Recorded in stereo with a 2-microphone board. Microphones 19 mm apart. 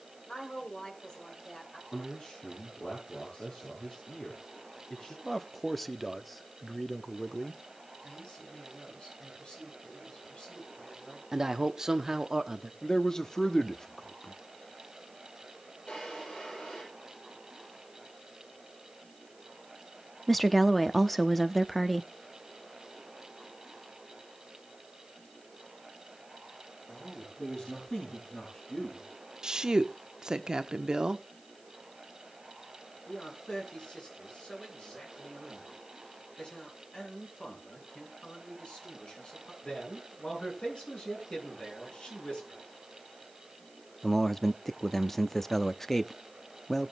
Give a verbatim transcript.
My whole life was like that. Under his shoe, black rocks, I saw his ear. It should... Well, of course he does, agreed Uncle Wiggily. And I hope somehow or other... There was a further difficulty. Mister Galloway also was of their party. Oh, there is nothing he cannot do. Shoot, said Captain Bill. We are thirty sisters, so exactly alike that our own father can hardly distinguish us apart. Then, while her face was yet hidden there, she whispered. The moor has been thick with them since this fellow escaped. Well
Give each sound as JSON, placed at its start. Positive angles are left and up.
{"t": 0.3, "sound": "a woman speaking", "side_deg": 45, "distance_m": 3.0}
{"t": 1.9, "sound": "a man speaking", "side_deg": 80, "distance_m": 6.0}
{"t": 5.2, "sound": "a man speaking", "side_deg": 5, "distance_m": 0.9}
{"t": 8.0, "sound": "a man speaking", "side_deg": 60, "distance_m": 10.0}
{"t": 11.3, "sound": "a man speaking", "side_deg": -30, "distance_m": 0.8}
{"t": 12.8, "sound": "a man speaking", "side_deg": 30, "distance_m": 0.8}
{"t": 15.9, "sound": "a drawer", "side_deg": 60, "distance_m": 7.5}
{"t": 20.3, "sound": "a woman speaking", "side_deg": 5, "distance_m": 0.6}
{"t": 26.9, "sound": "a man speaking", "side_deg": 75, "distance_m": 6.5}
{"t": 29.4, "sound": "a woman speaking", "side_deg": -45, "distance_m": 1.1}
{"t": 33.1, "sound": "a man speaking", "side_deg": 70, "distance_m": 6.5}
{"t": 39.6, "sound": "a man speaking", "side_deg": 70, "distance_m": 6.0}
{"t": 44.0, "sound": "a man speaking", "side_deg": 10, "distance_m": 0.6}